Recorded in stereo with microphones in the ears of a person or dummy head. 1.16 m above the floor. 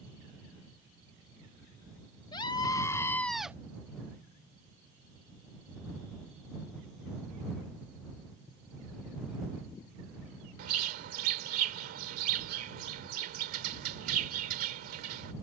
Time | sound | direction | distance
2.3 | a scream | 25° left (ahead or behind) | ?
10.6 | a bird | 55° right (ahead or behind) | ?